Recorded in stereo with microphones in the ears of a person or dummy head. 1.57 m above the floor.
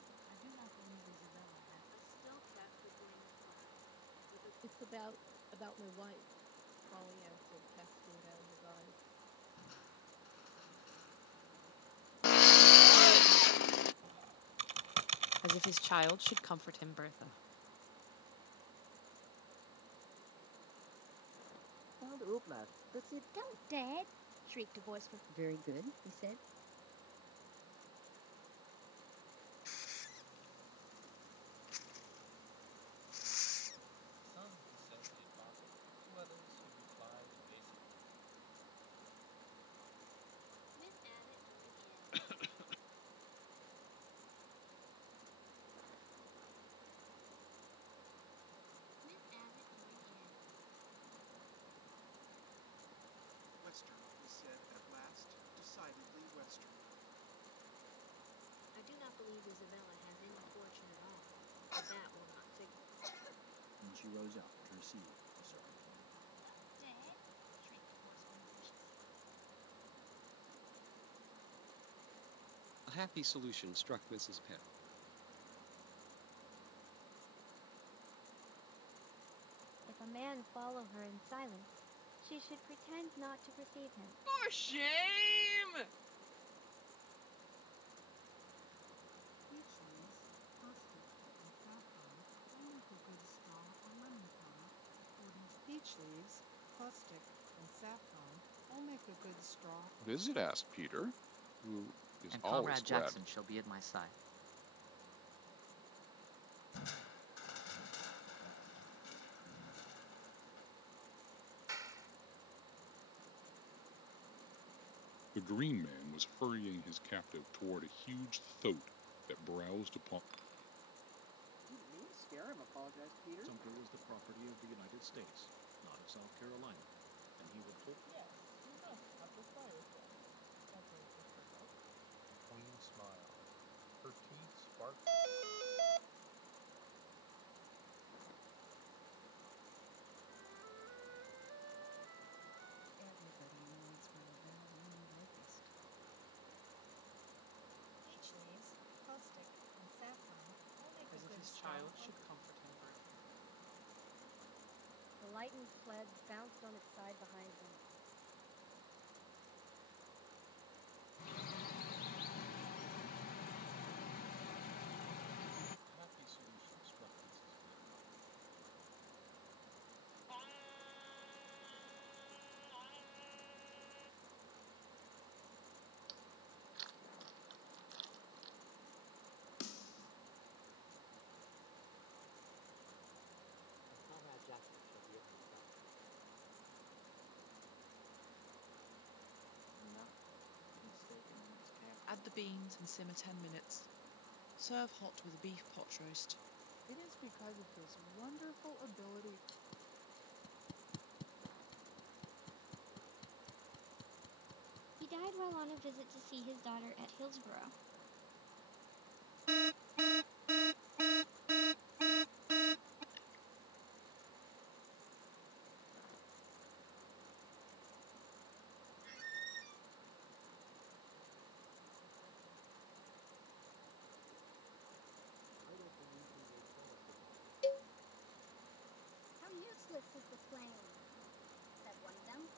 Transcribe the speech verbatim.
I do have one with Isabella A actually. still text with Daniel Tiles with a It's about about my wife calling out to texting about her guys. As if his child should comfort him, Bertha. Well, the oop laughed. That's it. Don't, Dad! Shrieked a voice from... Very good, he said. Some he said impossible. To others he replied evasively. Miss Abbott joined in. Miss Abbott joined in. Western, he said at last. Decidedly Western. I do not believe Isabella has any fortune at all. But that will not signal. And she rose up to receive the servant. Don't, Dad! Shrieked a voice from the bushes. A happy solution struck Missus Pip. If a man follow her in silence, she should pretend not to perceive him. For shame! Peach-leaves, crusted and saffron, only for good straw or lemon color, according to... Peach-leaves, caustic and saffron, all make a good straw... What is it? Asked Peter, who is and always Comrade glad. Jackson shall be at my side. The Green Man was hurrying his captive toward a huge thoat that browsed upon... Didn't mean to scare him, apologized Peter. Sumter was the property of the United States, not of South Carolina, and he would hold... Yes, we must have the Firefly. Ever the purpose. The Queen smiled. Her teeth sparkled. Everybody in Lloydsboro Valley knew Locust. Peach leaves, caustic, and saffron all make As a good if his child should comfort him, Bertha. The lightened sled bounced on its side behind them. A happy solution struck Missus Pip. Comrade Jackson shall be at my side. Enough. Getting steak in the next camp. Add the beans and simmer ten minutes. Serve hot with a beef pot roast. It is because of his wonderful ability... He died while on a visit to see his daughter at Hillsboro. How useless is the flame, said one of them.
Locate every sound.
0.3 s a woman speaking: 60° right (ahead or behind)
1.9 s a woman speaking: 80° left
4.6 s a woman speaking: 5° right (ahead or behind)
9.6 s crushing: 80° left
12.2 s a drill: 65° left (ahead or behind)
14.0 s typing on a keyboard: 35° right (ahead or behind)
15.4 s a woman speaking: 85° left
22.0 s a man speaking: 20° right (ahead or behind)
23.3 s a woman speaking: 15° right (ahead or behind)
25.3 s a woman speaking: 55° right (ahead or behind)
29.6 s a hiss: 65° left (ahead or behind)
34.2 s a man speaking: 35° right (ahead or behind)
40.8 s a woman speaking: 50° left (ahead or behind)
42.1 s a cough: 60° left (ahead or behind)
49.0 s a woman speaking: 50° right (ahead or behind)
53.6 s a man speaking: 80° right
58.7 s a woman speaking: 70° left (ahead or behind)
61.7 s a cough: 20° left (ahead or behind)
63.8 s a man speaking: 80° right
66.4 s a woman speaking: 75° left (ahead or behind)
72.9 s a man speaking: 60° right (ahead or behind)
79.9 s a woman speaking: 5° right (ahead or behind)
84.3 s a shout: centre (ahead or behind)
89.5 s a woman speaking: 80° left
95.7 s a woman speaking: 35° right (ahead or behind)
100.0 s a man speaking: 5° right (ahead or behind)
102.3 s a man speaking: 70° right (ahead or behind)
106.7 s crushing: 75° left (ahead or behind)
111.7 s a clap: 20° right (ahead or behind)
115.3 s a man speaking: 45° left (ahead or behind)
120.3 s a dropped coin: 40° right (ahead or behind)
121.6 s a man speaking: 20° right (ahead or behind)
123.4 s a man speaking: 65° right (ahead or behind)
128.1 s a woman speaking: 25° right (ahead or behind)
132.3 s a man speaking: 20° right (ahead or behind)
135.1 s a doorbell: 60° right (ahead or behind)
140.3 s a flute: 75° right (ahead or behind)
143.0 s a woman speaking: 45° left (ahead or behind)
148.1 s a woman speaking: 40° right (ahead or behind)
151.1 s a woman speaking: 80° right
155.2 s a woman speaking: 10° right (ahead or behind)
161.2 s a bird: 45° left (ahead or behind)
165.9 s a man speaking: 35° right (ahead or behind)
170.3 s singing: centre (ahead or behind)
176.1 s chewing: 80° right
179.6 s a snare drum: 85° left
183.9 s a man speaking: 40° left (ahead or behind)
189.6 s a man speaking: 50° left (ahead or behind)
192.1 s a woman speaking: 65° left (ahead or behind)
196.9 s a woman speaking: 25° left (ahead or behind)
199.5 s tape being pulled: 25° left (ahead or behind)
205.0 s a woman speaking: 35° right (ahead or behind)
209.5 s an alarm: 10° right (ahead or behind)
213.1 s dripping: 10° left (ahead or behind)
219.0 s a squeak: 55° right (ahead or behind)
225.7 s a man speaking: 60° right (ahead or behind)
227.6 s a cowbell: 30° left (ahead or behind)
229.4 s a woman speaking: 15° left (ahead or behind)